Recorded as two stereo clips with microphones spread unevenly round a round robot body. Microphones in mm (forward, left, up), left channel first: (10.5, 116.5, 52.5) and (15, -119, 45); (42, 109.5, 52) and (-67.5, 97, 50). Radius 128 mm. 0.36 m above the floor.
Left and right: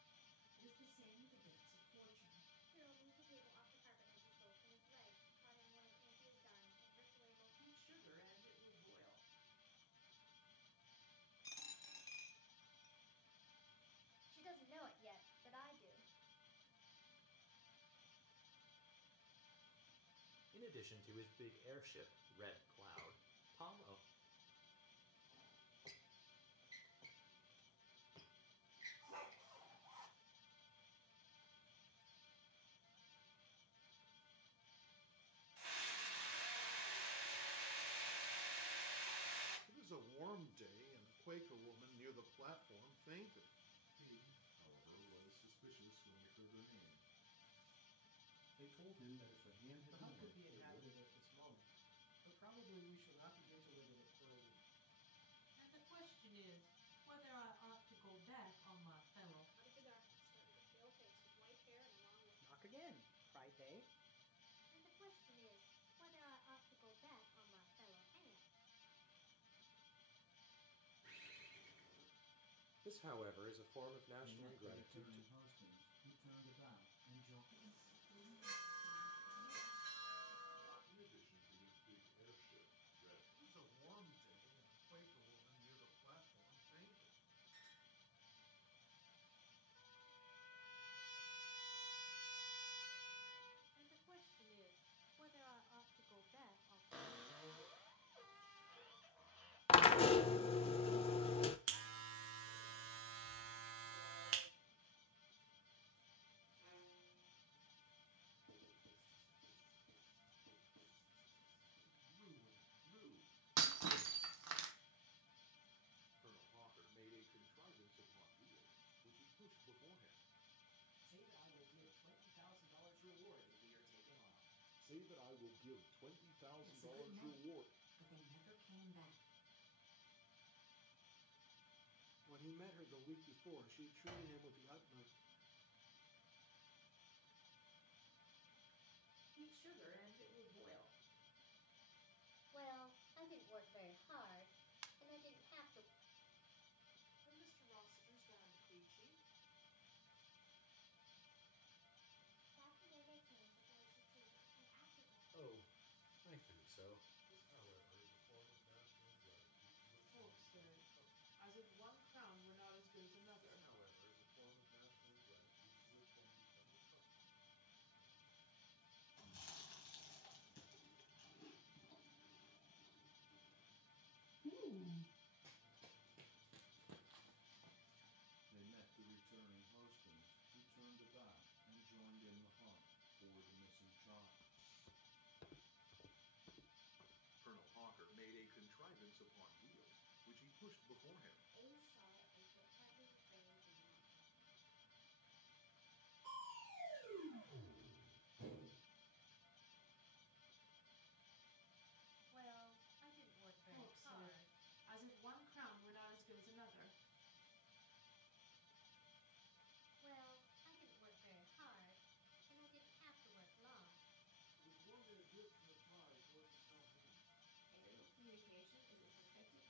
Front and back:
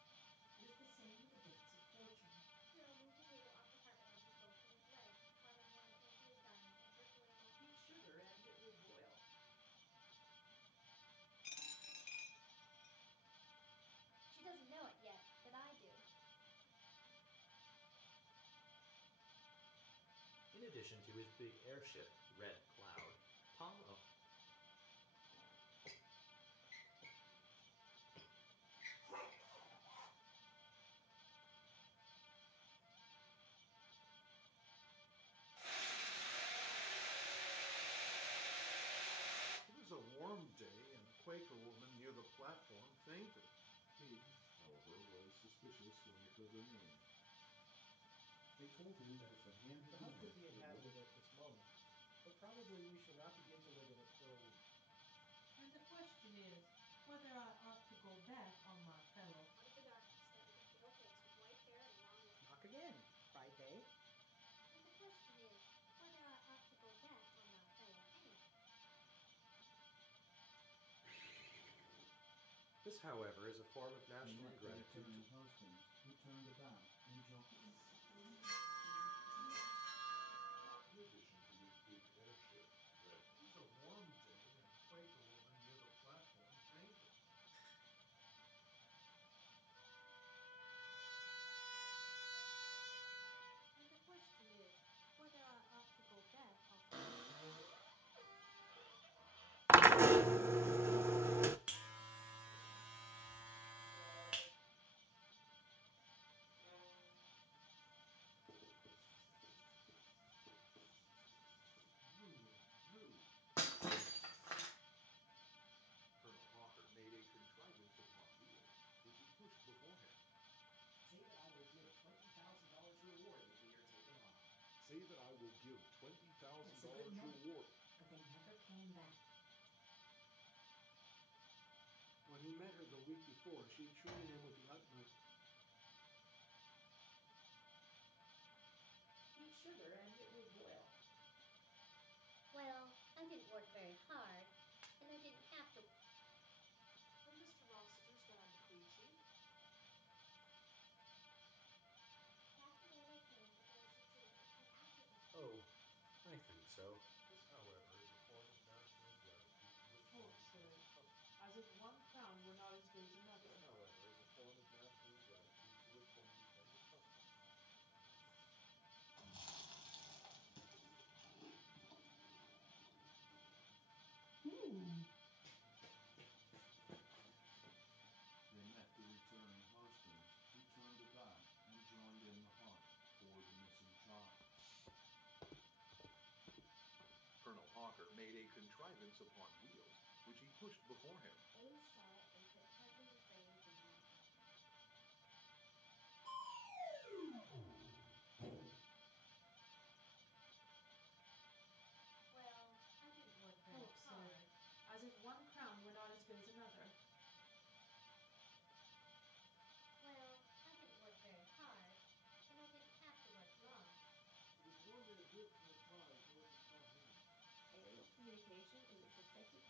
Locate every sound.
0.6 s a woman speaking: 100° right, 3 m
2.7 s a woman speaking: 55° right, 2 m
7.6 s a woman speaking: 100° right, 4 m
11.4 s a dropped coin: 15° left, 0.7 m
14.3 s a woman speaking: straight behind, 1.3 m
20.5 s a man speaking: 30° right, 1.1 m
23.0 s a squeak: 15° right, 1.3 m
29.1 s a dog barking: 110° right, 2.5 m
35.6 s a scream: 115° right, 2.5 m
39.7 s a man speaking: 115° right, 1.0 m
44.0 s a man speaking: 110° right, 6 m
48.6 s a man speaking: 45° right, 2 m
49.9 s a man speaking: 95° right, 2.0 m
55.6 s a woman speaking: 70° right, 3 m
59.6 s a woman speaking: 135° right, 1.6 m
62.4 s a man speaking: 160° right, 0.9 m
64.7 s a woman speaking: 10° right, 1.4 m
71.0 s a bird: 100° right, 3.5 m
72.8 s a man speaking: 110° right, 0.8 m
74.2 s a man speaking: 115° right, 5 m
77.5 s a chime: 65° right, 4 m
80.9 s a man speaking: 80° right, 5 m
83.3 s a man speaking: 100° right, 2 m
87.5 s a clink: 75° right, 4.5 m
89.8 s a trumpet: 120° right, 2.5 m
93.8 s a woman speaking: 160° right, 1.0 m
96.9 s a cupboard door: 170° right, 1.5 m
99.7 s a drill: 140° left, 0.5 m
101.7 s a buzzer: 95° right, 0.5 m
106.6 s a violin: 115° right, 2.5 m
108.5 s writing: 90° right, 4.5 m
111.8 s a man speaking: 60° right, 2.5 m
113.6 s breaking glass: 70° right, 0.7 m
116.2 s a man speaking: 75° right, 1.3 m
121.0 s a man speaking: 90° right, 4 m
124.8 s a man speaking: 75° right, 0.9 m
126.6 s a woman speaking: 90° right, 4 m
132.3 s a man speaking: 145° right, 1.2 m
134.1 s a door slam: 30° right, 1.7 m
139.4 s a woman speaking: 60° right, 3 m
142.5 s a woman speaking: 165° left, 1.2 m
144.8 s a ringtone: 90° right, 0.5 m
147.2 s a woman speaking: 45° left, 2 m
152.6 s a woman speaking: 40° right, 2.5 m
155.3 s a man speaking: 130° left, 1.5 m
157.3 s a man speaking: 115° left, 1.9 m
160.1 s a woman speaking: 100° right, 5 m
163.4 s a man speaking: 90° right, 6 m
169.2 s chewing: 40° left, 2 m
175.4 s running footsteps: 10° right, 1.0 m; by 178.2 s 105° right, 1.1 m
178.5 s a man speaking: 90° right, 5.5 m
184.4 s footsteps: 115° left, 0.6 m; by 187.2 s 20° left, 1.4 m
187.4 s a man speaking: 85° left, 1.2 m
191.5 s a woman speaking: 85° right, 5.5 m
196.2 s crushing: 90° right, 5.5 m
202.3 s a woman speaking: 30° right, 2.5 m
203.7 s a woman speaking: 85° right, 3.5 m
210.0 s a woman speaking: 105° right, 1.9 m
214.6 s a man speaking: 100° right, 6 m
217.7 s a woman speaking: 85° right, 6 m